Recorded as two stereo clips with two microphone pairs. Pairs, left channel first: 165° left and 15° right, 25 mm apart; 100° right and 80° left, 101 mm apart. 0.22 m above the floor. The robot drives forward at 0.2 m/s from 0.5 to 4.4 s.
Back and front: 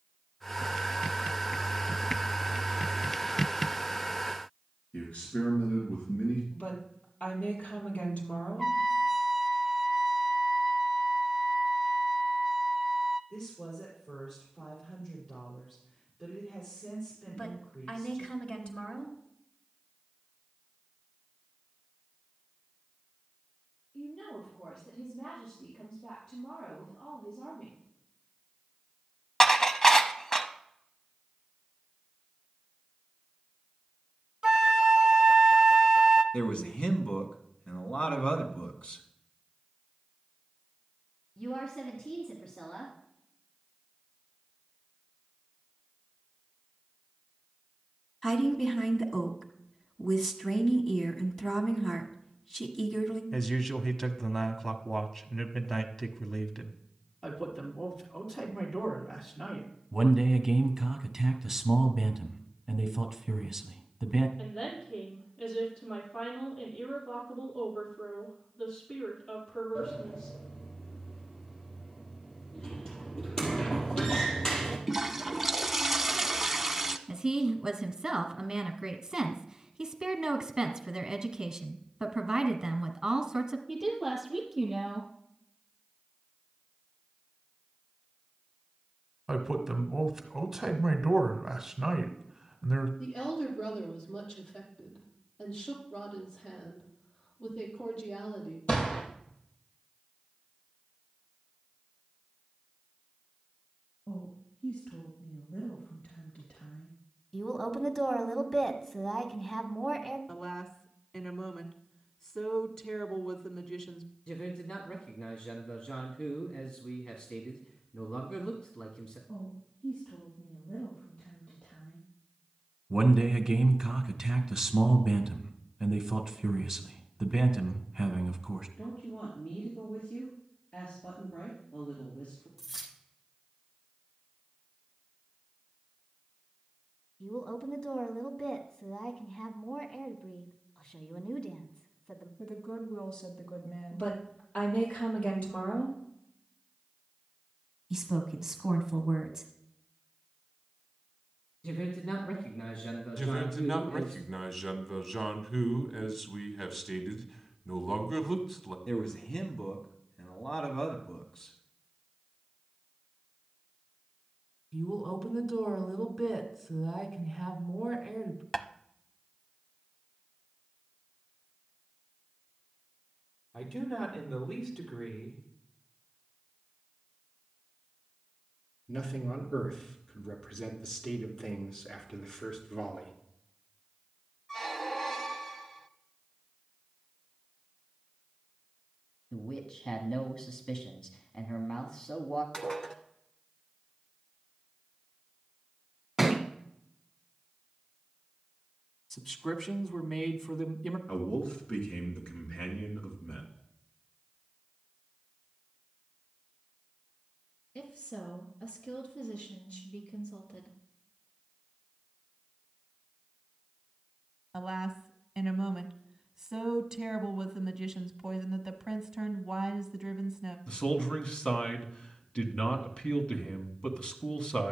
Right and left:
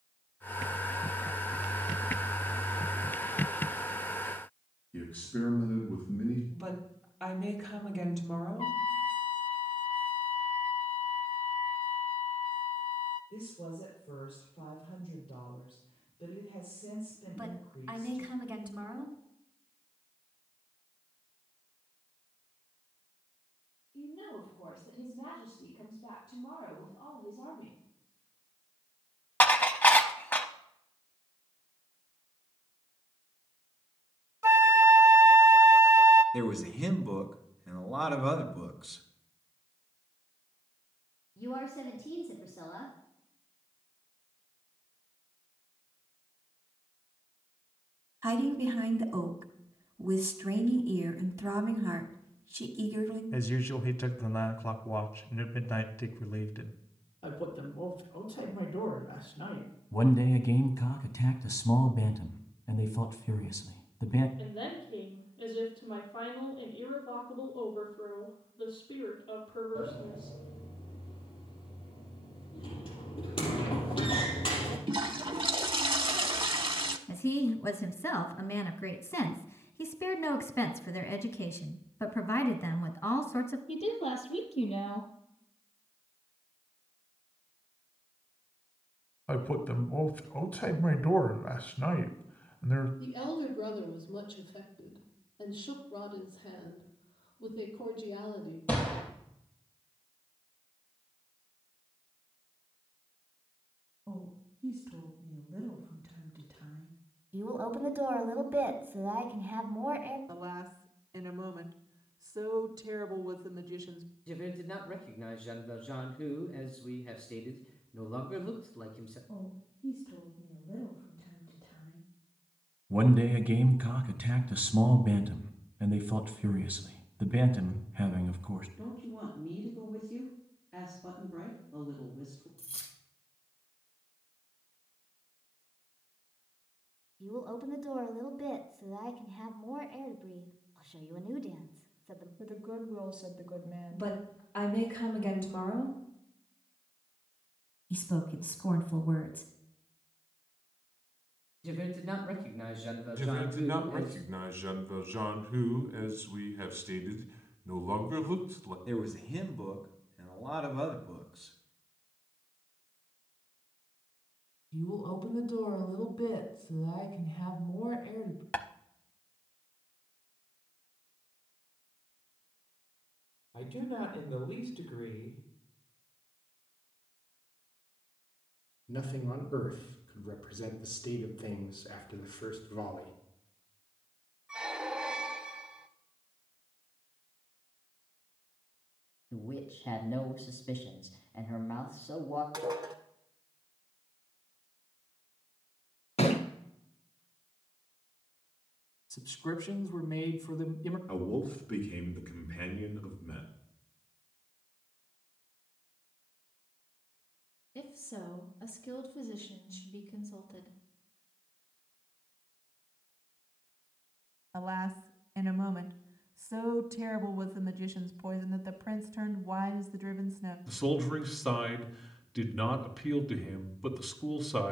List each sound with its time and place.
4.9 s a man speaking: 170° right, 3 m
6.5 s a woman speaking: 170° left, 5 m
8.6 s a trumpet: 115° right, 0.6 m
13.3 s a woman speaking: 125° right, 6 m
17.3 s a woman speaking: 150° left, 2.5 m
23.9 s a woman speaking: 140° right, 4.5 m
29.4 s dishes clattering: 160° right, 0.8 m
34.4 s a flute: 35° left, 0.8 m
36.3 s a man speaking: 165° left, 1.6 m
41.4 s a woman speaking: 150° right, 2 m
48.2 s a woman speaking: 115° left, 1.4 m
53.3 s a man speaking: 135° right, 1.1 m
57.2 s a man speaking: 130° right, 5 m
59.9 s a man speaking: 75° right, 1.3 m
64.4 s a woman speaking: 140° right, 6 m
69.8 s a sliding door: 130° right, 3.5 m
74.9 s a toilet flushing: 75° left, 0.7 m
77.1 s a woman speaking: 50° right, 1.2 m
83.7 s a woman speaking: 95° right, 5 m
89.3 s a man speaking: 50° right, 1.0 m
93.0 s a woman speaking: 140° right, 6 m
98.7 s a gunshot: 175° right, 4.5 m
104.1 s a woman speaking: 155° left, 3.5 m
107.3 s a woman speaking: 105° left, 1.2 m
110.3 s a woman speaking: 110° left, 1.5 m
114.3 s a man speaking: 175° right, 1.6 m
119.3 s a woman speaking: 165° right, 5.5 m
122.9 s a man speaking: 60° left, 1.2 m
128.8 s a woman speaking: 175° left, 4.5 m
132.6 s keys jangling: 105° right, 5 m
137.2 s a woman speaking: 160° left, 1.2 m
142.4 s a woman speaking: 150° left, 1.4 m
143.9 s a woman speaking: 170° right, 6.5 m
147.9 s a woman speaking: 55° right, 1.4 m
151.6 s a man speaking: 165° left, 1.7 m
153.2 s a man speaking: 90° left, 1.2 m
158.9 s a man speaking: 170° left, 1.1 m
164.7 s a woman speaking: 110° right, 2 m
168.5 s tapping: 160° right, 0.5 m
173.5 s a man speaking: 125° right, 4.5 m
178.9 s a man speaking: 135° right, 3.5 m
184.5 s a squeak: 135° left, 0.6 m
189.3 s a man speaking: 155° right, 1.4 m
192.5 s dishes clattering: 115° left, 1.5 m
196.2 s a thud: 100° right, 3.5 m
199.1 s a man speaking: 130° right, 1.2 m
201.1 s a man speaking: 175° right, 3 m
207.8 s a woman speaking: 160° right, 4 m
214.5 s a woman speaking: 45° left, 1.1 m
220.7 s a man speaking: 165° left, 1.5 m